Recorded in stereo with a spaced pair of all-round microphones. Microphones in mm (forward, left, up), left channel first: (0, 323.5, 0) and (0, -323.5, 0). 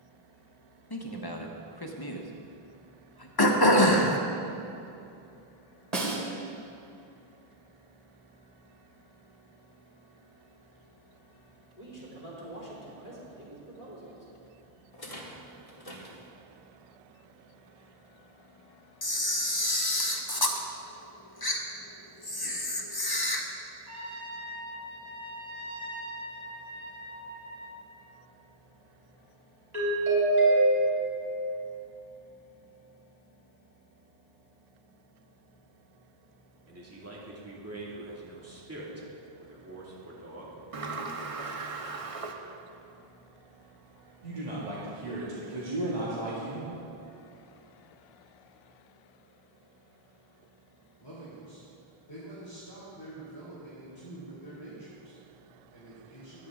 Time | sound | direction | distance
0.9 | a man speaking | 35° left (ahead or behind) | 1.1 m
3.4 | throat clearing | 35° left (ahead or behind) | 0.9 m
5.9 | a snare drum | 65° right (ahead or behind) | 1.9 m
11.8 | a man speaking | 65° left (ahead or behind) | 3.5 m
14.9 | a rattle | 55° left (ahead or behind) | 1.5 m
19.0 | a camera shutter | 35° left (ahead or behind) | 0.8 m
23.9 | a trumpet | 70° right (ahead or behind) | 2 m
29.7 | a doorbell | 70° right (ahead or behind) | 3 m
36.7 | a man speaking | 20° right (ahead or behind) | 2.5 m
40.7 | a sliding door | 50° right (ahead or behind) | 0.9 m
44.2 | a man speaking | 75° right (ahead or behind) | 1.9 m
51.0 | a man speaking | 30° left (ahead or behind) | 3 m